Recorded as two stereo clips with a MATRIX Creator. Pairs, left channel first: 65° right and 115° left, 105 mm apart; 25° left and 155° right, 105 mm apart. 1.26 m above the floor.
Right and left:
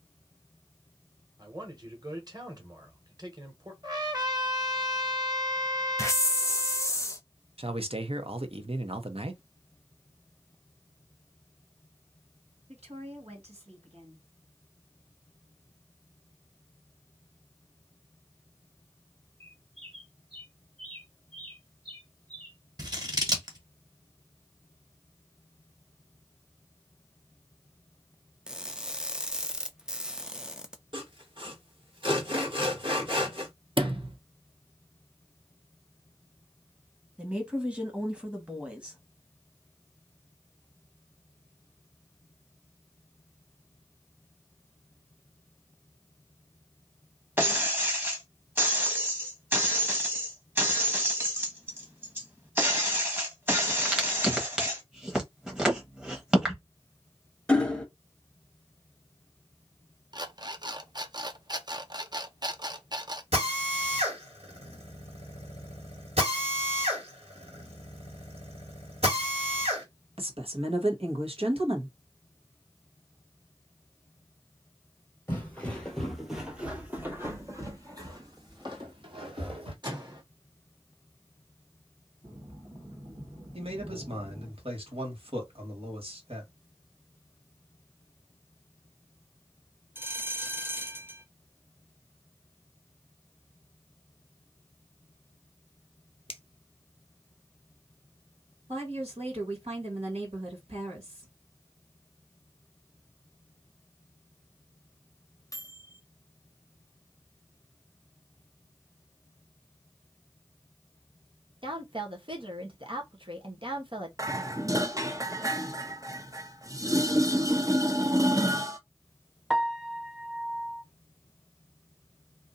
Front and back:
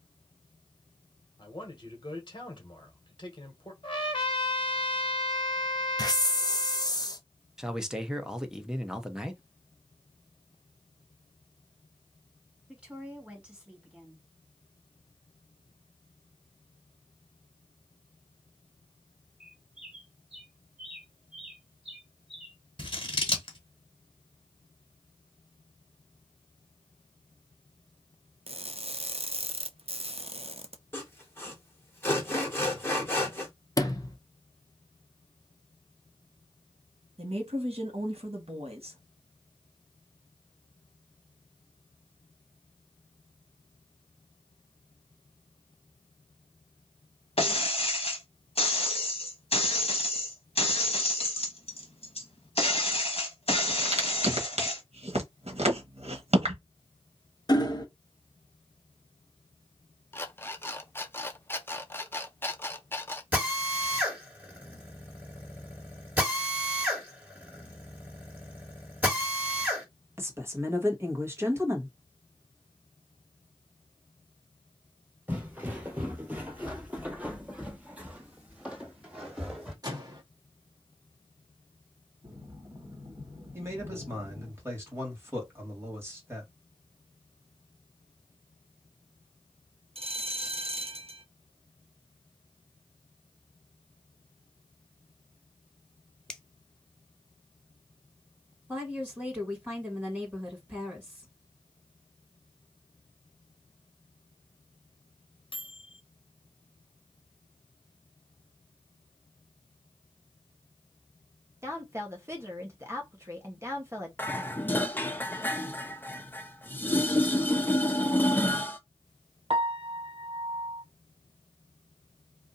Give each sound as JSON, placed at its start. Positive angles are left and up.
{"t": 1.4, "sound": "a man speaking", "azimuth_deg": 65, "distance_m": 1.3}
{"t": 3.8, "sound": "a trumpet", "azimuth_deg": 60, "distance_m": 1.0}
{"t": 6.0, "sound": "a hiss", "azimuth_deg": -15, "distance_m": 0.6}
{"t": 7.6, "sound": "a man speaking", "azimuth_deg": 120, "distance_m": 0.7}
{"t": 12.7, "sound": "a woman speaking", "azimuth_deg": 120, "distance_m": 2.0}
{"t": 19.4, "sound": "a bird", "azimuth_deg": 125, "distance_m": 2.5}
{"t": 22.8, "sound": "scissors", "azimuth_deg": 60, "distance_m": 1.3}
{"t": 28.5, "sound": "crushing", "azimuth_deg": -165, "distance_m": 0.5}
{"t": 30.9, "sound": "sawing", "azimuth_deg": 90, "distance_m": 1.4}
{"t": 33.8, "sound": "a sliding door", "azimuth_deg": 80, "distance_m": 0.7}
{"t": 37.2, "sound": "a woman speaking", "azimuth_deg": -170, "distance_m": 1.4}
{"t": 47.4, "sound": "breaking glass", "azimuth_deg": 40, "distance_m": 1.0}
{"t": 53.8, "sound": "a crack", "azimuth_deg": -165, "distance_m": 1.1}
{"t": 57.5, "sound": "hammering", "azimuth_deg": 5, "distance_m": 0.7}
{"t": 60.1, "sound": "an alarm clock", "azimuth_deg": 85, "distance_m": 0.5}
{"t": 63.3, "sound": "a drill", "azimuth_deg": 130, "distance_m": 2.0}
{"t": 70.2, "sound": "a woman speaking", "azimuth_deg": 135, "distance_m": 1.2}
{"t": 75.3, "sound": "footsteps", "azimuth_deg": -105, "distance_m": 1.3}
{"t": 79.8, "sound": "a microwave", "azimuth_deg": 155, "distance_m": 1.3}
{"t": 82.2, "sound": "breathing", "azimuth_deg": 145, "distance_m": 1.8}
{"t": 83.5, "sound": "a man speaking", "azimuth_deg": 135, "distance_m": 1.8}
{"t": 90.0, "sound": "a bell", "azimuth_deg": 180, "distance_m": 0.5}
{"t": 96.3, "sound": "a finger snap", "azimuth_deg": -60, "distance_m": 0.6}
{"t": 98.7, "sound": "a woman speaking", "azimuth_deg": 130, "distance_m": 2.0}
{"t": 105.5, "sound": "a microwave", "azimuth_deg": -10, "distance_m": 0.5}
{"t": 111.6, "sound": "a woman speaking", "azimuth_deg": 140, "distance_m": 1.0}
{"t": 114.2, "sound": "dishes clattering", "azimuth_deg": 80, "distance_m": 0.5}
{"t": 119.5, "sound": "a piano", "azimuth_deg": -160, "distance_m": 0.6}